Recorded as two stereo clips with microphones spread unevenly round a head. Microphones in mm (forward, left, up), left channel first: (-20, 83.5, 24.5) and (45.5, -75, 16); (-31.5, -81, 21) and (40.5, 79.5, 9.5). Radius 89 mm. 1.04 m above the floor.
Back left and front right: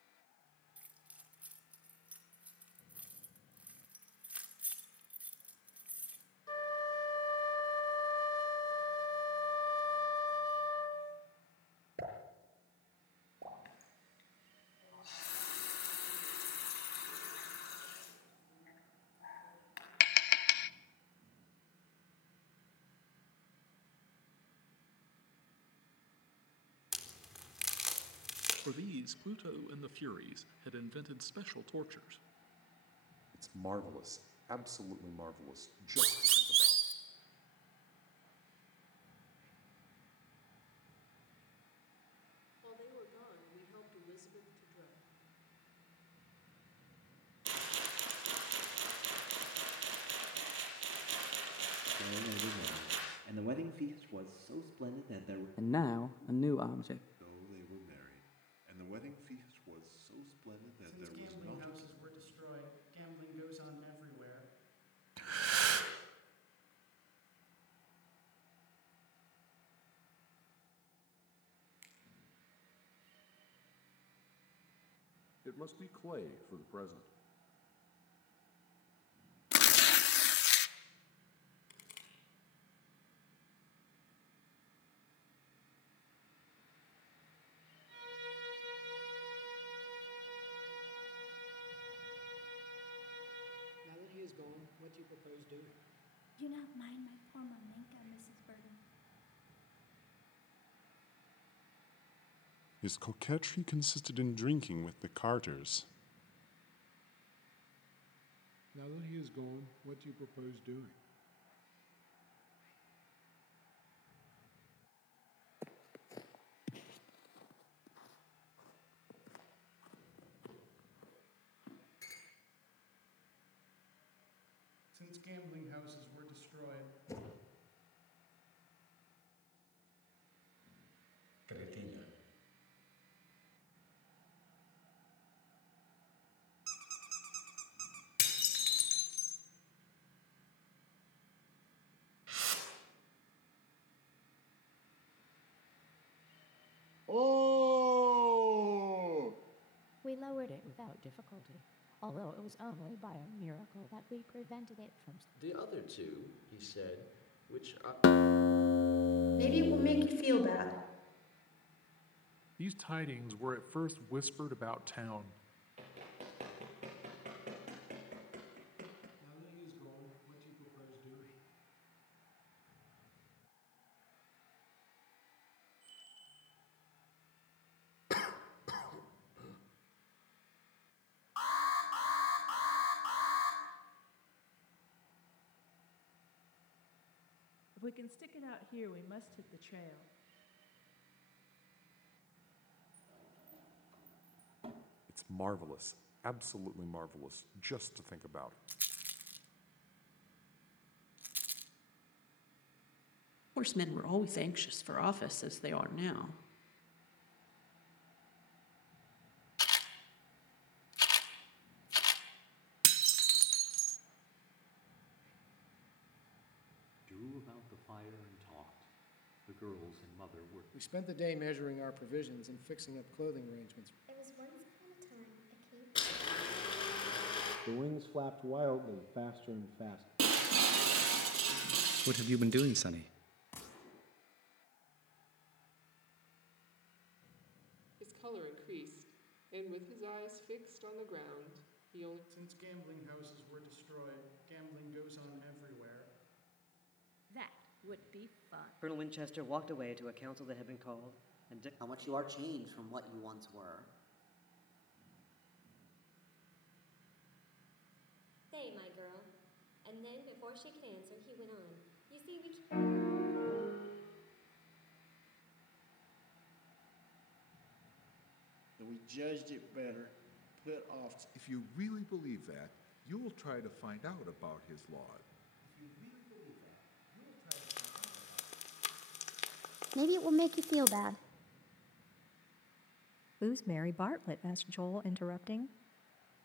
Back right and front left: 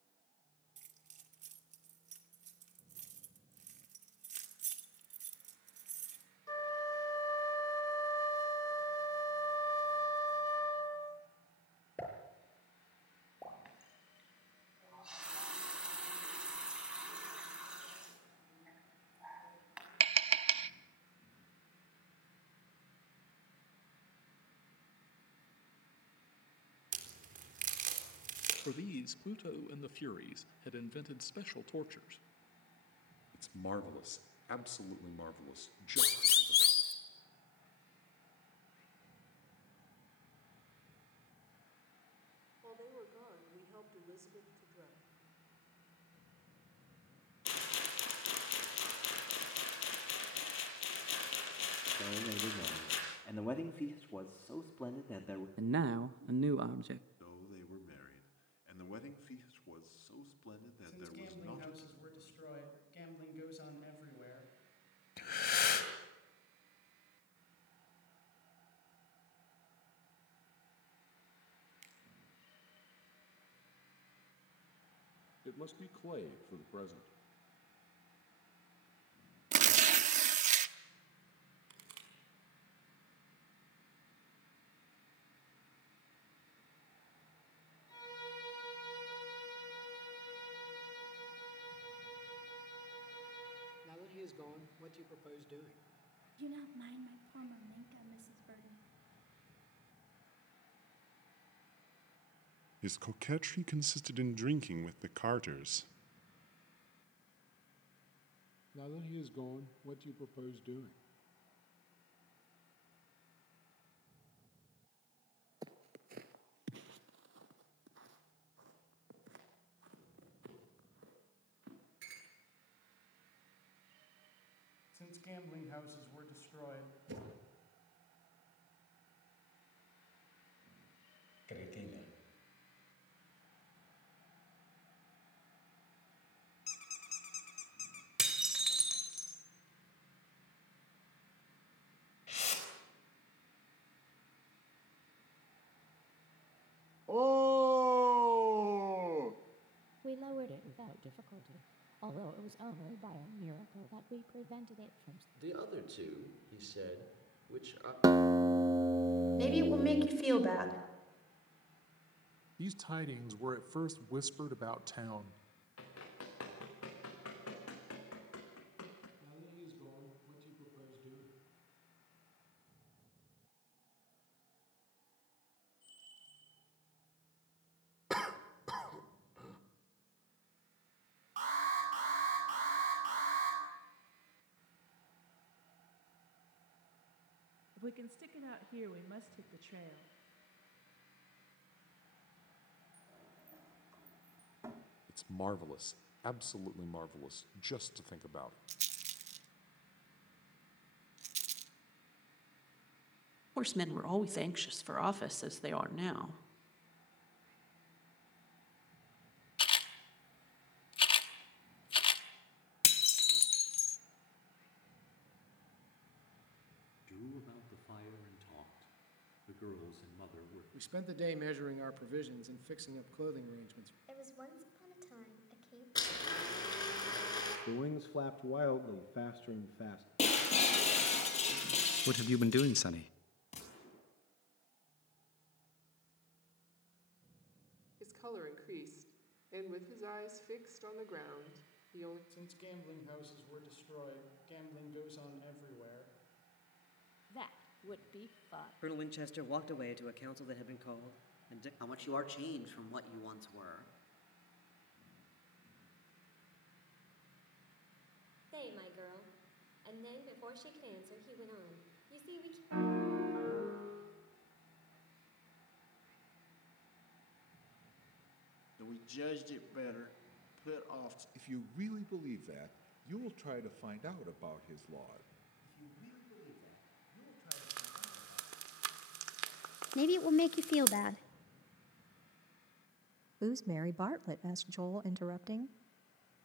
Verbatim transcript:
For these, Pluto and the Furies had invented special tortures. It's marvelous, absolutely marvelous, just to think about. While they were gone, we helped Elizabeth to drive. Very lady married, and the wedding feast was so splendid that there was... And now, a new object. The wedding feast was so splendid that Since there was not... Since gambling houses were destroyed, gambling goes on everywhere. It must be clay for the present. Is gone. What do you propose doing? Do not mind my poor Mamenka, Missus Burton. His coquetry consisted in drinking with the Carters. Now that he is gone, what do you propose doing? Since gambling houses were destroyed. Cretina. Oh! We lowered it without difficulty. Although it was only by a miracle that we prevented it from... The other two, he said, which are... Maybe it will make you feel bad. These tidings were at first whispered about town. Now that he is gone, what do you propose doing? If we can stick it out here, we must hit the trail. It's marvelous, absolutely marvelous, just to think about. Horsemen were always anxious for office, as they are now. About the fire and talked. The girls and mother were... We spent the day measuring our provisions and fixing up clothing arrangements. There was once upon a time a cave... The wings flapped wildly, faster and faster. What have you been doing, Sonny? His color increased, and with his eyes fixed on the ground, he only... Since gambling houses were destroyed, gambling goes on everywhere. That would be fun. Colonel Winchester walked away to a council that had been called, and Dick... How much you are changed from what you once were. Say, my girl. And then, before she could answer, he went on. You see, we can... We judged it better, put off... If you really believe that, you will try to find out about his laws. If you really believe that, you will try to find out. Maybe it will make you feel bad. Who's Mary Bartlett? Asked Joel, interrupting.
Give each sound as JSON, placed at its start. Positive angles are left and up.
{"t": 0.8, "sound": "keys jangling", "azimuth_deg": 15, "distance_m": 2.5}
{"t": 6.5, "sound": "a flute", "azimuth_deg": 180, "distance_m": 1.2}
{"t": 12.0, "sound": "a pop", "azimuth_deg": -35, "distance_m": 6.0}
{"t": 13.7, "sound": "a running tap", "azimuth_deg": 150, "distance_m": 6.0}
{"t": 20.0, "sound": "tapping", "azimuth_deg": 125, "distance_m": 0.6}
{"t": 26.9, "sound": "a crack", "azimuth_deg": 20, "distance_m": 4.0}
{"t": 28.6, "sound": "a man speaking", "azimuth_deg": -70, "distance_m": 1.0}
{"t": 33.3, "sound": "a man speaking", "azimuth_deg": -140, "distance_m": 2.0}
{"t": 36.0, "sound": "a siren", "azimuth_deg": -75, "distance_m": 3.0}
{"t": 42.6, "sound": "a woman speaking", "azimuth_deg": 140, "distance_m": 4.0}
{"t": 47.5, "sound": "a rattle", "azimuth_deg": -95, "distance_m": 5.5}
{"t": 52.0, "sound": "a man speaking", "azimuth_deg": -35, "distance_m": 2.0}
{"t": 55.6, "sound": "a man speaking", "azimuth_deg": 40, "distance_m": 0.7}
{"t": 57.2, "sound": "a man speaking", "azimuth_deg": -100, "distance_m": 2.5}
{"t": 60.9, "sound": "a man speaking", "azimuth_deg": -80, "distance_m": 6.0}
{"t": 65.2, "sound": "breathing", "azimuth_deg": -75, "distance_m": 2.5}
{"t": 71.8, "sound": "a finger snap", "azimuth_deg": 10, "distance_m": 6.0}
{"t": 75.5, "sound": "a man speaking", "azimuth_deg": -170, "distance_m": 1.4}
{"t": 79.5, "sound": "tearing paper", "azimuth_deg": 115, "distance_m": 0.7}
{"t": 81.7, "sound": "crushing", "azimuth_deg": 65, "distance_m": 5.0}
{"t": 87.9, "sound": "a violin", "azimuth_deg": -45, "distance_m": 9.5}
{"t": 93.8, "sound": "a man speaking", "azimuth_deg": -20, "distance_m": 2.5}
{"t": 96.4, "sound": "a woman speaking", "azimuth_deg": 95, "distance_m": 2.5}
{"t": 102.8, "sound": "a man speaking", "azimuth_deg": 60, "distance_m": 0.5}
{"t": 108.7, "sound": "a man speaking", "azimuth_deg": -50, "distance_m": 1.0}
{"t": 115.6, "sound": "footsteps", "azimuth_deg": 5, "distance_m": 1.1}
{"t": 122.0, "sound": "a clink", "azimuth_deg": 40, "distance_m": 9.5}
{"t": 124.9, "sound": "a man speaking", "azimuth_deg": -35, "distance_m": 5.0}
{"t": 127.1, "sound": "a whoosh", "azimuth_deg": 40, "distance_m": 9.5}
{"t": 131.5, "sound": "a man speaking", "azimuth_deg": -65, "distance_m": 6.5}
{"t": 136.7, "sound": "a squeak", "azimuth_deg": -65, "distance_m": 3.0}
{"t": 138.2, "sound": "dishes clattering", "azimuth_deg": 155, "distance_m": 3.0}
{"t": 142.3, "sound": "a whoosh", "azimuth_deg": -60, "distance_m": 5.0}
{"t": 147.1, "sound": "a shout", "azimuth_deg": -10, "distance_m": 1.0}
{"t": 150.0, "sound": "a woman speaking", "azimuth_deg": 20, "distance_m": 0.8}
{"t": 155.3, "sound": "a man speaking", "azimuth_deg": 95, "distance_m": 3.5}
{"t": 158.0, "sound": "a guitar", "azimuth_deg": 135, "distance_m": 0.7}
{"t": 159.4, "sound": "a woman speaking", "azimuth_deg": 155, "distance_m": 5.5}
{"t": 162.6, "sound": "a man speaking", "azimuth_deg": 10, "distance_m": 1.1}
{"t": 165.8, "sound": "running footsteps", "azimuth_deg": -125, "distance_m": 8.0}
{"t": 169.2, "sound": "a man speaking", "azimuth_deg": 130, "distance_m": 8.5}
{"t": 175.8, "sound": "a bell", "azimuth_deg": -70, "distance_m": 8.5}
{"t": 178.1, "sound": "a cough", "azimuth_deg": 155, "distance_m": 2.5}
{"t": 181.4, "sound": "an alarm", "azimuth_deg": 115, "distance_m": 9.5}
{"t": 187.8, "sound": "a woman speaking", "azimuth_deg": 90, "distance_m": 1.3}
{"t": 192.9, "sound": "a sliding door", "azimuth_deg": -10, "distance_m": 2.0}
{"t": 195.1, "sound": "a man speaking", "azimuth_deg": -110, "distance_m": 0.8}
{"t": 198.7, "sound": "a rattle", "azimuth_deg": 10, "distance_m": 0.8}
{"t": 203.6, "sound": "a woman speaking", "azimuth_deg": 155, "distance_m": 1.3}
{"t": 209.6, "sound": "a camera shutter", "azimuth_deg": -175, "distance_m": 1.0}
{"t": 212.8, "sound": "dishes clattering", "azimuth_deg": -55, "distance_m": 0.7}
{"t": 217.1, "sound": "a man speaking", "azimuth_deg": -150, "distance_m": 2.0}
{"t": 220.7, "sound": "a man speaking", "azimuth_deg": 70, "distance_m": 1.6}
{"t": 224.1, "sound": "a woman speaking", "azimuth_deg": -20, "distance_m": 4.5}
{"t": 225.9, "sound": "a blender", "azimuth_deg": 175, "distance_m": 5.5}
{"t": 227.7, "sound": "a man speaking", "azimuth_deg": -125, "distance_m": 1.3}
{"t": 230.2, "sound": "breaking glass", "azimuth_deg": -60, "distance_m": 4.5}
{"t": 232.1, "sound": "a man speaking", "azimuth_deg": -100, "distance_m": 0.6}
{"t": 233.5, "sound": "a gunshot", "azimuth_deg": -170, "distance_m": 6.0}
{"t": 238.0, "sound": "a woman speaking", "azimuth_deg": -10, "distance_m": 2.5}
{"t": 242.3, "sound": "a man speaking", "azimuth_deg": -50, "distance_m": 5.0}
{"t": 247.3, "sound": "a woman speaking", "azimuth_deg": -50, "distance_m": 1.5}
{"t": 248.8, "sound": "a man speaking", "azimuth_deg": -150, "distance_m": 1.6}
{"t": 251.8, "sound": "a man speaking", "azimuth_deg": -135, "distance_m": 2.5}
{"t": 258.5, "sound": "a woman speaking", "azimuth_deg": -5, "distance_m": 4.0}
{"t": 262.7, "sound": "a piano", "azimuth_deg": 70, "distance_m": 9.0}
{"t": 268.8, "sound": "a man speaking", "azimuth_deg": -110, "distance_m": 2.0}
{"t": 271.4, "sound": "a man speaking", "azimuth_deg": 110, "distance_m": 1.3}
{"t": 275.6, "sound": "a man speaking", "azimuth_deg": -95, "distance_m": 5.5}
{"t": 277.5, "sound": "frying", "azimuth_deg": 60, "distance_m": 1.7}
{"t": 279.9, "sound": "a woman speaking", "azimuth_deg": -125, "distance_m": 0.6}
{"t": 283.4, "sound": "a woman speaking", "azimuth_deg": 40, "distance_m": 0.5}